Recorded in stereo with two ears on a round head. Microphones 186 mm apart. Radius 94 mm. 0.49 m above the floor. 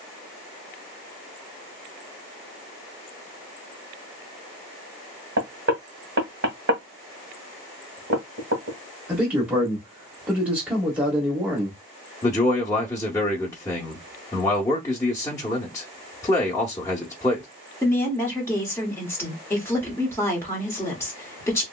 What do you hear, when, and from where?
5.4 s knocking: 55° right (ahead or behind), 1.3 m
9.1 s a man speaking: 5° right (ahead or behind), 1.4 m
12.2 s a man speaking: 15° left (ahead or behind), 0.7 m
17.8 s a woman speaking: 10° left (ahead or behind), 1.4 m